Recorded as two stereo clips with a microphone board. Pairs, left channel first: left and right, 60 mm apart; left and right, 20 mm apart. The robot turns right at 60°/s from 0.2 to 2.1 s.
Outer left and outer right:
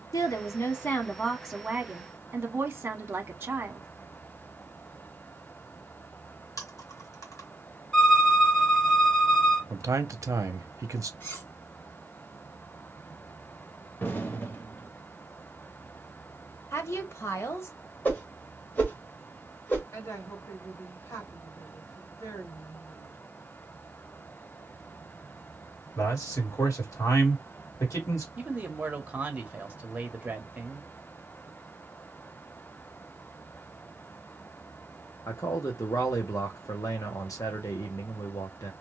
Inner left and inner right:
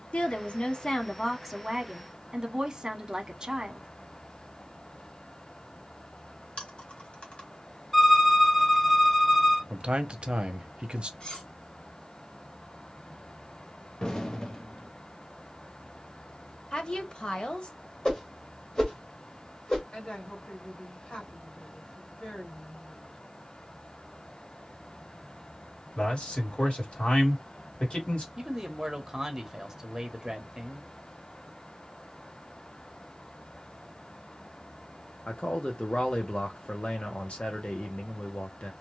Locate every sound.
0.1 s a woman speaking: 105° left, 1.0 m; by 3.9 s 145° right, 1.0 m
6.6 s chewing: 65° left (ahead or behind), 1.2 m
7.9 s a violin: 20° left (ahead or behind), 1.3 m
9.7 s a man speaking: 60° right (ahead or behind), 0.7 m
11.2 s cutlery clinking: 40° left (ahead or behind), 1.0 m
14.0 s an explosion: 35° left (ahead or behind), 0.7 m
16.7 s a woman speaking: 50° left (ahead or behind), 0.9 m
18.1 s a whoosh: 30° left (ahead or behind), 1.4 m
19.9 s a woman speaking: 75° left (ahead or behind), 1.3 m
25.9 s a man speaking: 60° left (ahead or behind), 1.6 m
28.4 s a man speaking: 25° right (ahead or behind), 0.9 m
35.3 s a man speaking: 70° left (ahead or behind), 0.7 m